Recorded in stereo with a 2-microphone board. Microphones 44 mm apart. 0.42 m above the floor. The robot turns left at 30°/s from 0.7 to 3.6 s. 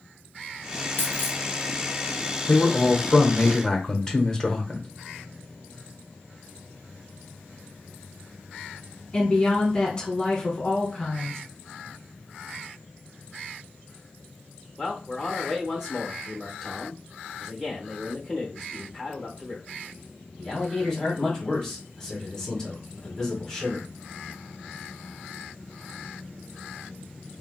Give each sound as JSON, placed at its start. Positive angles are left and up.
{"t": 1.0, "sound": "a dropped coin", "side_deg": 50, "distance_m": 1.6}
{"t": 2.5, "sound": "a man speaking", "azimuth_deg": 60, "distance_m": 0.9}
{"t": 9.1, "sound": "a woman speaking", "side_deg": 20, "distance_m": 1.2}
{"t": 14.8, "sound": "a man speaking", "side_deg": -10, "distance_m": 0.9}
{"t": 20.4, "sound": "a man speaking", "side_deg": 15, "distance_m": 1.5}